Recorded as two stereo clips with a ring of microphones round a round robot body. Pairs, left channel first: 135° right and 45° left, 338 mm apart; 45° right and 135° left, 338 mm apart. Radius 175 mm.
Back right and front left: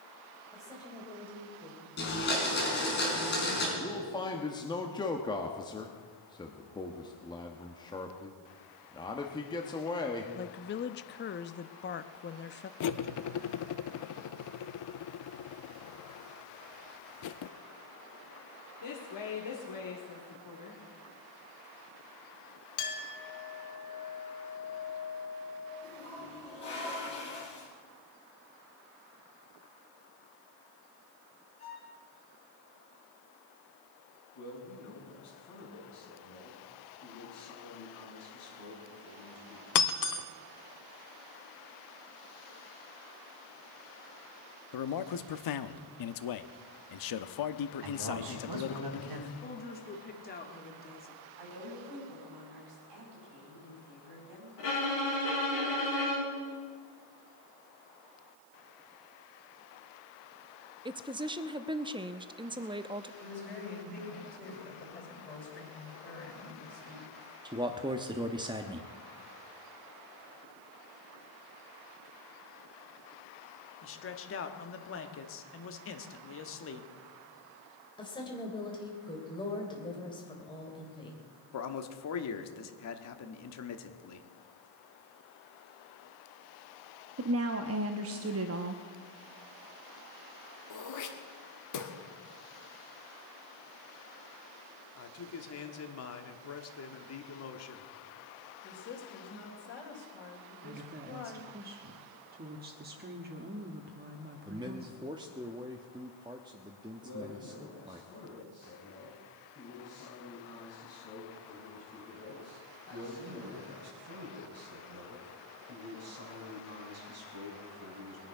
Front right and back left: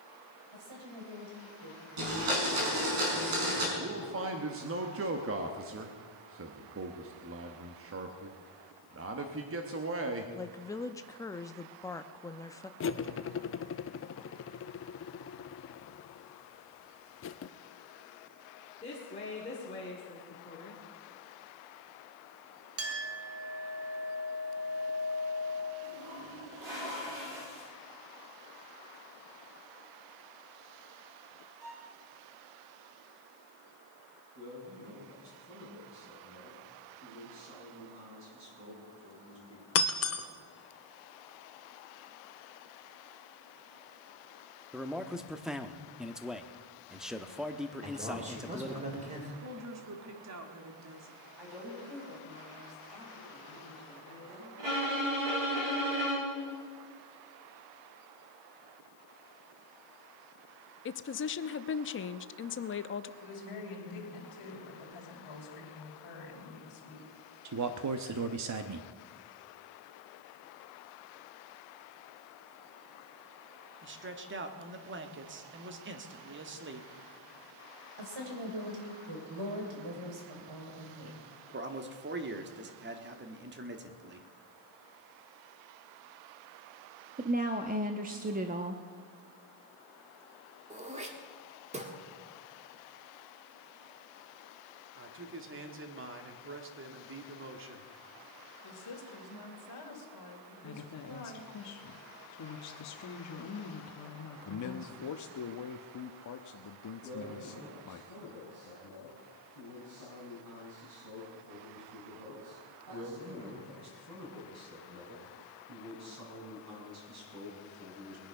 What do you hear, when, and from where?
0.5 s a woman speaking: 145° left, 4.5 m; by 1.9 s 160° left, 3.5 m
2.0 s a blender: 165° left, 5 m
3.8 s a man speaking: 155° left, 1.2 m
10.3 s a woman speaking: 115° right, 0.6 m
12.8 s cutlery clinking: 100° right, 0.6 m
18.8 s a woman speaking: 115° right, 2 m
22.8 s a clink: 175° right, 2 m
25.8 s a toilet flushing: 165° left, 8 m
31.6 s a violin: 155° left, 9.5 m
34.4 s a man speaking: 170° right, 7.5 m
39.8 s breaking glass: 95° right, 0.7 m
44.7 s a man speaking: 135° right, 0.9 m
47.8 s a man speaking: 65° left, 3 m
49.4 s a woman speaking: 165° left, 2 m
51.4 s a woman speaking: 70° left, 5 m
54.6 s a violin: 170° left, 9 m
60.9 s a woman speaking: 20° right, 0.7 m
63.2 s a woman speaking: 70° right, 3 m
67.5 s a man speaking: 120° left, 0.8 m
73.8 s a man speaking: 175° right, 1.3 m
78.0 s a woman speaking: 150° left, 3 m
81.5 s a man speaking: 170° right, 1.4 m
87.2 s a woman speaking: 75° left, 0.8 m
90.7 s throat clearing: 155° right, 1.7 m
95.0 s a man speaking: 175° right, 1.6 m
98.6 s a woman speaking: 80° right, 3 m
100.6 s a woman speaking: 15° right, 1.0 m
104.5 s a man speaking: 30° right, 0.8 m
107.0 s a man speaking: 165° left, 5 m
112.9 s a man speaking: 90° left, 4.5 m